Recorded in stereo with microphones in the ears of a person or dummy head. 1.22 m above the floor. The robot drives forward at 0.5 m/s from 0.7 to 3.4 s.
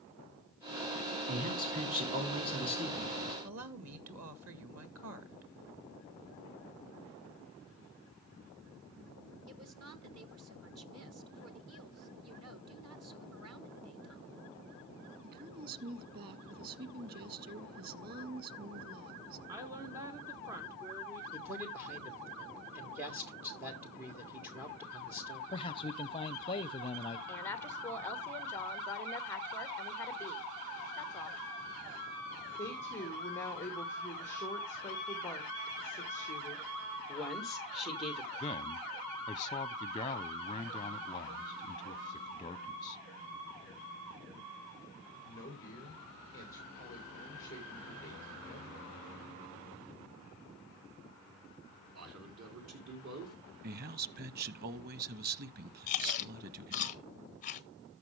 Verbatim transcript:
Perhaps friendship always mislead me. Allow me to offer you my card. It was not that they were so much missed, for the eels, you know, do not swim around in the daytime. Colonel smoothed back with a sweeping gesture his long, smooth legs. I learned that at the front where we. He pointed behind him for a moment and gasped to that degree that he dropped upon the stone. Perhaps we can find play for them tonight. And after school, Elsie and John brought in their patchwork and we had a bee. That's all. They too were now able to hear the short, spiteful bark of the six-shooter. Once she gave a. Then I saw that the gallery ran down at last into a thick darkness. No beer, answered Polly, clean-shaven and eighteen. I have endeavored to do both. A house pet should always have a sleeping place allotted to him.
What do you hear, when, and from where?
1.3 s a man speaking: 45° right (ahead or behind), 2.5 m; by 3.3 s 35° right (ahead or behind), 3.5 m
3.4 s a woman speaking: 75° right (ahead or behind), 1.8 m
9.5 s a woman speaking: 75° right (ahead or behind), 1.3 m
15.2 s a woman speaking: 50° right (ahead or behind), 1.5 m
19.5 s a woman speaking: 10° right (ahead or behind), 1.0 m
21.3 s a man speaking: 5° right (ahead or behind), 1.8 m
25.5 s a man speaking: 25° left (ahead or behind), 0.6 m
27.3 s a woman speaking: 15° left (ahead or behind), 1.5 m
32.6 s a woman speaking: 15° left (ahead or behind), 1.7 m
37.1 s a woman speaking: 5° left (ahead or behind), 2 m
38.4 s a man speaking: 20° left (ahead or behind), 0.6 m
45.2 s a man speaking: 20° left (ahead or behind), 2.5 m
52.0 s a man speaking: 75° right (ahead or behind), 2.5 m
53.6 s a man speaking: 50° right (ahead or behind), 1.0 m
55.9 s chewing: 40° left (ahead or behind), 0.7 m